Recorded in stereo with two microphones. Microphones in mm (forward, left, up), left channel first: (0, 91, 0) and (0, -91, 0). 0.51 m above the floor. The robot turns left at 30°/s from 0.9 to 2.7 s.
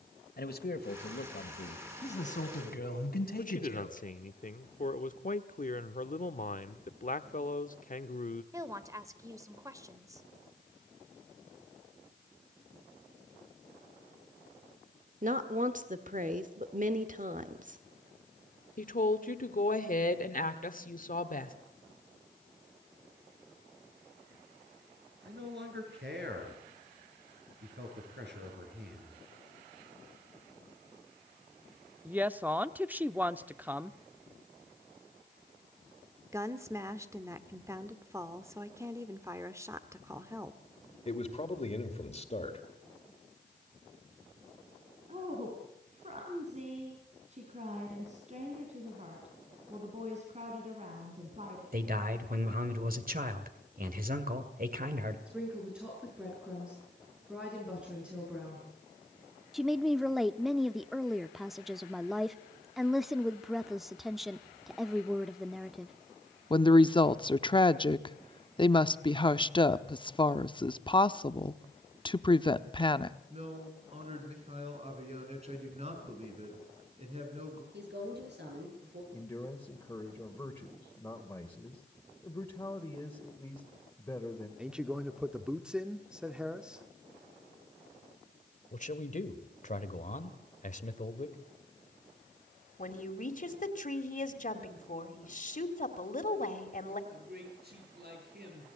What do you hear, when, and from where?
0.4 s a man speaking: 55° left (ahead or behind), 1.9 m; by 1.9 s 70° left (ahead or behind), 1.9 m
2.0 s a man speaking: 35° left (ahead or behind), 3.5 m; by 4.1 s 55° left (ahead or behind), 3.5 m
3.4 s a man speaking: 45° left (ahead or behind), 1.0 m
8.5 s a woman speaking: 20° right (ahead or behind), 1.6 m
15.2 s a woman speaking: 45° right (ahead or behind), 1.5 m
18.8 s a woman speaking: 50° left (ahead or behind), 1.7 m
25.2 s a man speaking: 75° right (ahead or behind), 6.5 m
32.0 s a woman speaking: 10° right (ahead or behind), 0.8 m
36.3 s a woman speaking: 15° right (ahead or behind), 1.4 m
41.0 s a man speaking: 35° left (ahead or behind), 2 m
45.1 s a woman speaking: 40° right (ahead or behind), 4.5 m
51.7 s a man speaking: 55° right (ahead or behind), 2 m
55.3 s a woman speaking: 5° right (ahead or behind), 6.5 m
59.5 s a woman speaking: centre (ahead or behind), 0.7 m
66.5 s a woman speaking: 25° left (ahead or behind), 0.7 m
73.3 s a man speaking: 35° right (ahead or behind), 6.5 m
77.7 s a woman speaking: 70° right (ahead or behind), 9 m
79.1 s a man speaking: 10° left (ahead or behind), 1.8 m
84.6 s a man speaking: 5° right (ahead or behind), 1.2 m
88.7 s a man speaking: 45° left (ahead or behind), 1.8 m
92.8 s a woman speaking: 45° left (ahead or behind), 2 m
97.1 s a man speaking: 60° right (ahead or behind), 8.5 m